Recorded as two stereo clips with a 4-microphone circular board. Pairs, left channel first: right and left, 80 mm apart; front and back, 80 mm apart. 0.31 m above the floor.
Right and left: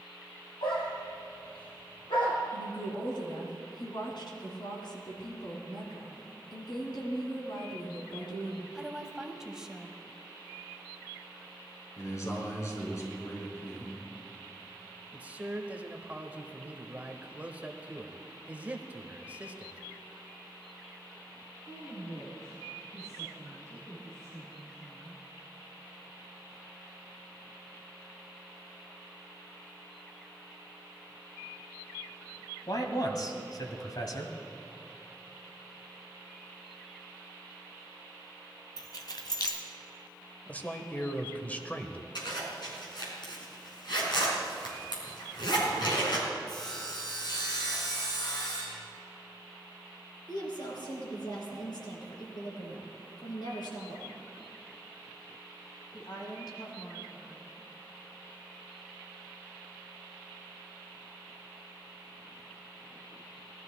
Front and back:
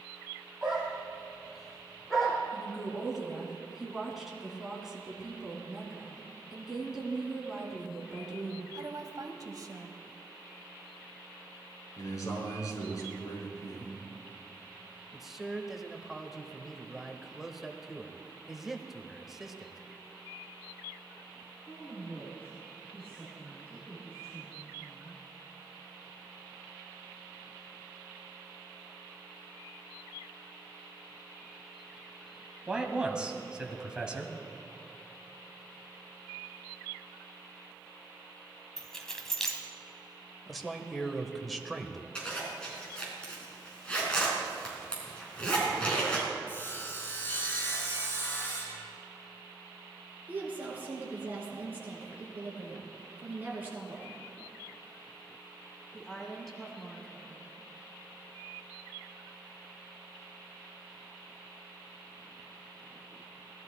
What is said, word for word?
When he grew old enough, he watched the flocks of the people of Mecca and gained a meager livelihood by doing. How do I find you, sir? In his eyes there was a great appeal. It served as an apology for me to ride close up to her, as if to her assistant. Why at once? Said the professor. A slight air of constraint. He himself seemed to possess the instinct for equilibrium, for he never stumbled. The island of Mark.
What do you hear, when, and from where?
0.6 s a dog barking: 95° right, 3 m; by 2.4 s 85° right, 4.5 m
2.5 s a woman speaking: 90° right, 3 m
8.8 s a woman speaking: 170° left, 1.3 m
12.0 s a man speaking: 45° right, 4.5 m
15.1 s a man speaking: 105° left, 1.0 m
21.7 s a woman speaking: 70° right, 4 m
32.7 s a man speaking: 105° right, 1.7 m
38.8 s keys jangling: 85° right, 1.4 m
40.5 s a man speaking: 90° right, 1.0 m
42.1 s a zipper: 75° right, 4 m
46.5 s sawing: 65° right, 3.5 m
50.3 s a woman speaking: 115° right, 4 m
55.9 s a woman speaking: 85° right, 2.5 m